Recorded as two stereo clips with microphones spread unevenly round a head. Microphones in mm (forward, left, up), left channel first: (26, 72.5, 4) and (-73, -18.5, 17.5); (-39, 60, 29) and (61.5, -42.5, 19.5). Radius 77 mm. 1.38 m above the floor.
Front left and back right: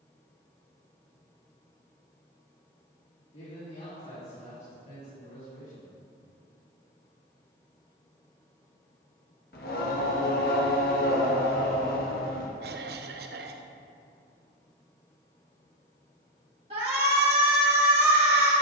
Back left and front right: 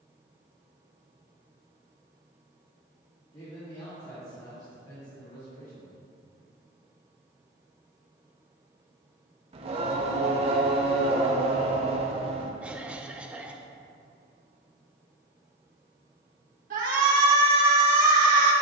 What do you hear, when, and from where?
3.3 s a man speaking: 75° left, 3.5 m
9.5 s singing: 5° left, 1.3 m
12.6 s a cough: 125° right, 0.9 m
16.7 s a shout: 80° right, 2.5 m